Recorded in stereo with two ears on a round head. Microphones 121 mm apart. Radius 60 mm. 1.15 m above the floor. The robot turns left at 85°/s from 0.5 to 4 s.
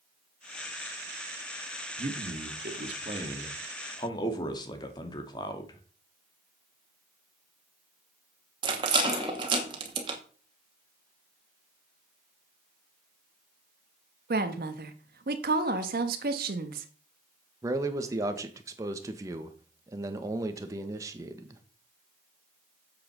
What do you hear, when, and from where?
2.0 s a man speaking: 40° right, 2 m; by 5.8 s 150° left, 2 m
8.6 s a rattle: 35° right (ahead or behind), 2 m
14.3 s a woman speaking: 80° right, 1.3 m
17.6 s a man speaking: 25° right (ahead or behind), 1.6 m